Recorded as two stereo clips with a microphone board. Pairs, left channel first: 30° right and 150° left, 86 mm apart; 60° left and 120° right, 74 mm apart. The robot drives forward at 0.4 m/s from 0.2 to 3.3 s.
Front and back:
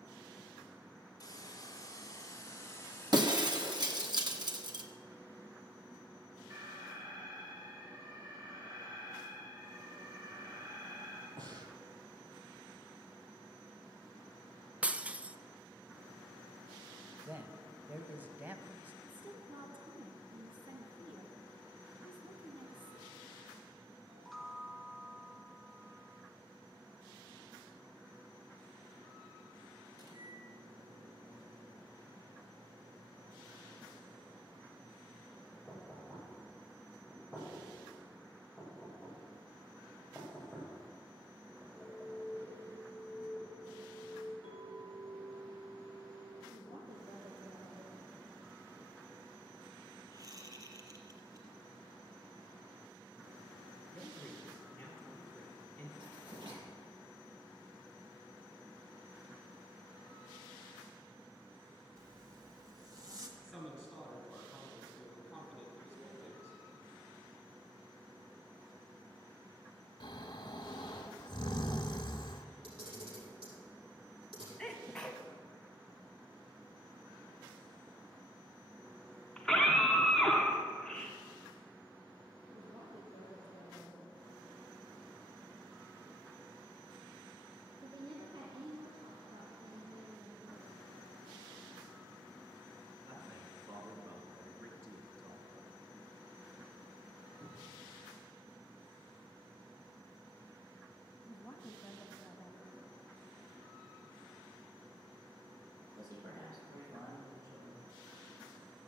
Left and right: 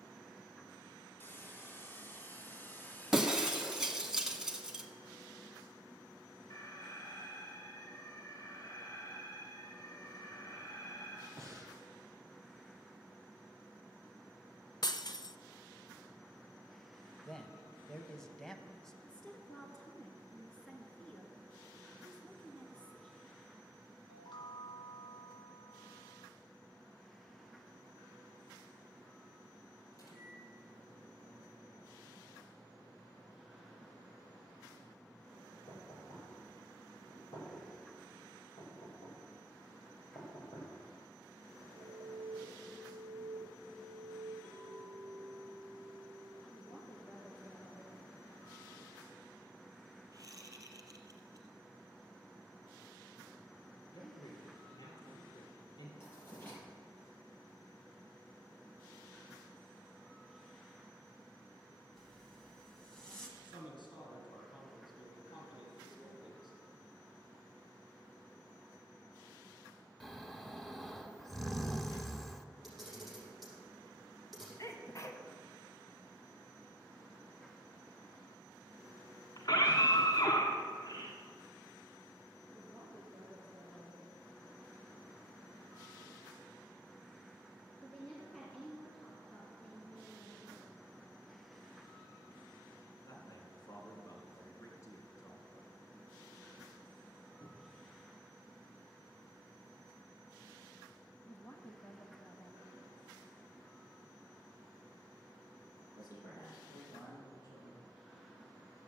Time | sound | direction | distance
1.2 | a hiss | 5° left | 2 m
3.1 | breaking glass | 155° left | 1.4 m
6.5 | an alarm | 100° left | 3 m
11.4 | breathing | 175° right | 2 m
14.8 | breaking glass | 75° left | 0.5 m
17.2 | a man speaking | 135° left | 1.0 m
19.0 | a woman speaking | 135° left | 2.5 m
24.1 | a chime | 60° left | 0.5 m
29.9 | a microwave | 105° left | 4 m
35.7 | knocking | 75° left | 6.5 m
41.7 | an alarm | 75° left | 2.5 m
44.4 | a clink | 170° left | 4 m
46.5 | a woman speaking | 140° left | 4 m
50.1 | a whoosh | 165° right | 1.9 m
53.9 | a man speaking | 70° left | 3 m
56.0 | writing | 120° left | 6.5 m
62.0 | a zipper | 140° left | 2 m
63.4 | a man speaking | 65° left | 5.5 m
70.0 | snoring | 30° right | 1.1 m
72.6 | a camera shutter | 150° left | 5.5 m
74.6 | a sneeze | 50° left | 1.4 m
79.4 | a scream | 55° left | 1.6 m
82.5 | a woman speaking | 125° left | 5.5 m
87.8 | a woman speaking | 145° left | 2.5 m
93.0 | a man speaking | 105° left | 3 m
97.4 | a cupboard door | 65° left | 2.5 m
101.2 | a woman speaking | 50° left | 1.2 m
106.0 | a man speaking | 100° left | 6.5 m